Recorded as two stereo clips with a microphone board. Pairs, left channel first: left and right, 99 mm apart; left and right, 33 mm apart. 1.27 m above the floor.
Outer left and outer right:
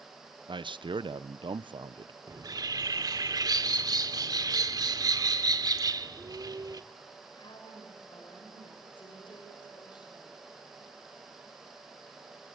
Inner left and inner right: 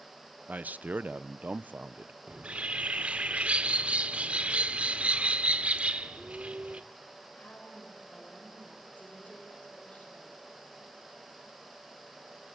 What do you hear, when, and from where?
0.5 s a man speaking: 55° right (ahead or behind), 0.7 m
2.3 s a bird: 40° right (ahead or behind), 1.6 m
7.3 s a woman speaking: 50° left (ahead or behind), 6 m